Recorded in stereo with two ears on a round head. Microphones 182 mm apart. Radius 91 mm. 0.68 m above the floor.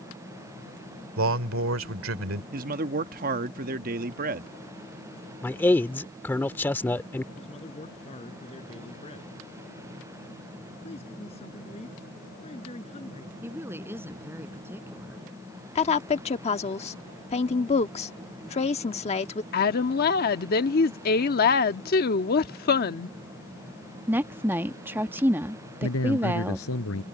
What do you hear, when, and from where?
1.2 s a man speaking: 75° right (ahead or behind)
2.5 s a man speaking: 45° right (ahead or behind)
5.4 s a man speaking: 10° left (ahead or behind)
7.3 s a man speaking: 30° left (ahead or behind)
13.4 s a woman speaking: 10° right (ahead or behind)
15.8 s a woman speaking: 30° left (ahead or behind)
19.5 s a woman speaking: 50° left (ahead or behind)
24.1 s a woman speaking: 10° right (ahead or behind)
25.8 s a man speaking: 80° left